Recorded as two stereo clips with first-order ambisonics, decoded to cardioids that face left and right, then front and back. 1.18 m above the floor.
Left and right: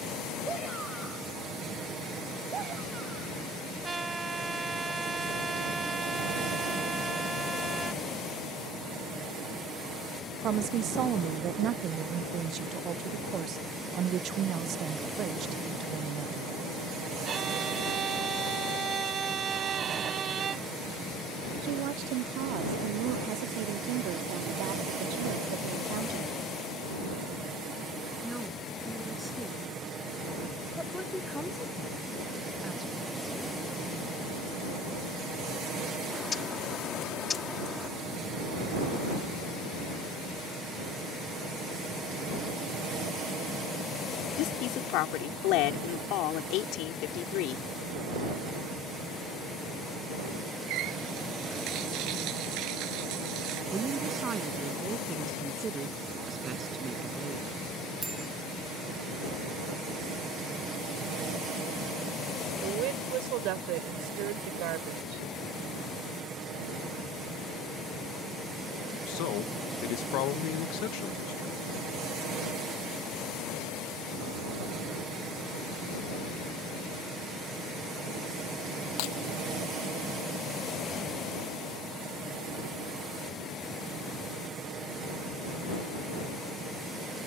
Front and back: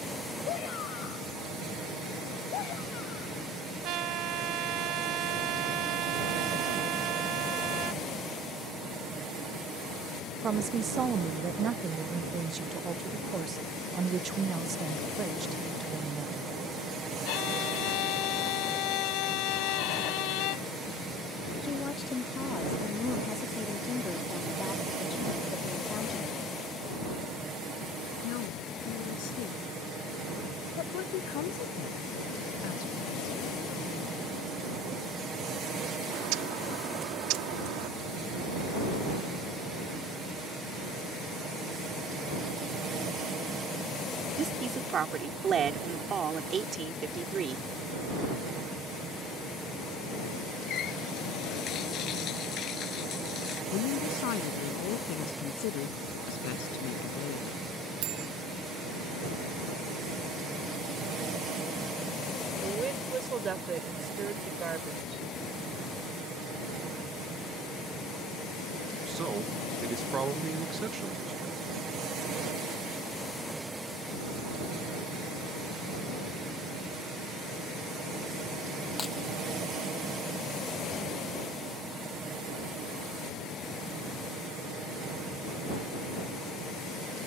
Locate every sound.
0.4 s a shout: 20° right; by 3.5 s 35° right
3.8 s a trumpet: 165° right
10.4 s a woman speaking: 125° right
17.2 s a violin: 25° right
21.6 s a woman speaking: 70° right
28.2 s a woman speaking: 5° right
30.8 s a woman speaking: straight ahead
36.1 s a bird: 160° left
44.4 s a woman speaking: 115° left
50.7 s a running tap: 50° right
53.7 s a woman speaking: 20° right
58.0 s a bell: 175° right
62.6 s a woman speaking: 115° right
68.9 s a man speaking: 110° left
79.0 s breaking glass: 75° left